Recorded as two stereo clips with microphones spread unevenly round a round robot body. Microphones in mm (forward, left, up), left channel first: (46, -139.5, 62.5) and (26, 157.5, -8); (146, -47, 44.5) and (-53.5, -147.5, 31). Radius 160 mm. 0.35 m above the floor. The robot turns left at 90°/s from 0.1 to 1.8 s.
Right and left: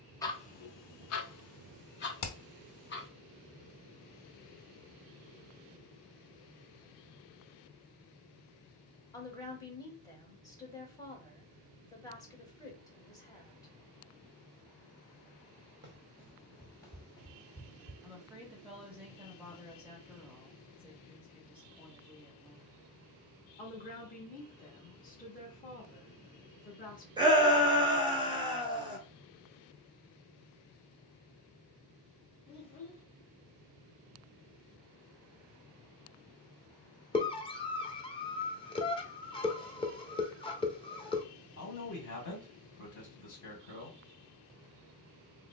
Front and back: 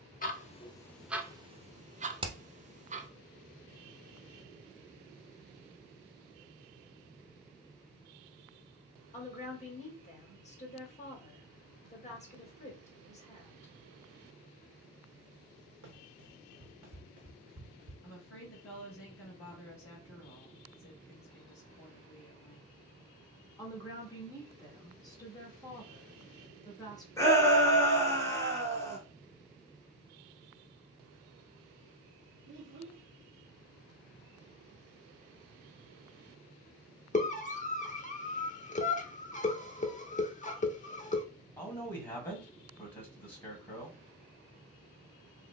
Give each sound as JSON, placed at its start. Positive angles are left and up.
{"t": 0.2, "sound": "ticking", "azimuth_deg": 5, "distance_m": 0.8}
{"t": 2.2, "sound": "hammering", "azimuth_deg": -85, "distance_m": 0.9}
{"t": 9.1, "sound": "a woman speaking", "azimuth_deg": 5, "distance_m": 1.5}
{"t": 15.8, "sound": "running footsteps", "azimuth_deg": 175, "distance_m": 1.3}
{"t": 18.0, "sound": "a woman speaking", "azimuth_deg": 15, "distance_m": 1.9}
{"t": 23.6, "sound": "a woman speaking", "azimuth_deg": -30, "distance_m": 1.3}
{"t": 27.2, "sound": "a shout", "azimuth_deg": 100, "distance_m": 1.2}
{"t": 32.5, "sound": "a child speaking", "azimuth_deg": -165, "distance_m": 1.2}
{"t": 37.1, "sound": "a scream", "azimuth_deg": -5, "distance_m": 1.0}
{"t": 41.6, "sound": "a man speaking", "azimuth_deg": -40, "distance_m": 1.7}